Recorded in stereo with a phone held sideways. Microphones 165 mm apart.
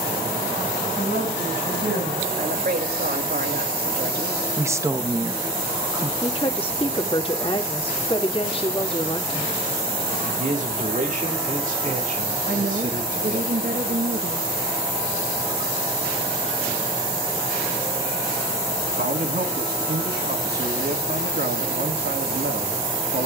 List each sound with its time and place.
1.0 s a woman speaking: 70° right (ahead or behind), 7 m; by 2.3 s 85° right, 6 m
2.4 s a woman speaking: 75° right (ahead or behind), 2.5 m
4.6 s a woman speaking: 15° right (ahead or behind), 1.0 m
6.2 s a woman speaking: 35° left (ahead or behind), 2 m
10.2 s a man speaking: 50° right (ahead or behind), 2.5 m
12.5 s a woman speaking: 60° right (ahead or behind), 1.0 m
19.0 s a man speaking: 75° right (ahead or behind), 1.7 m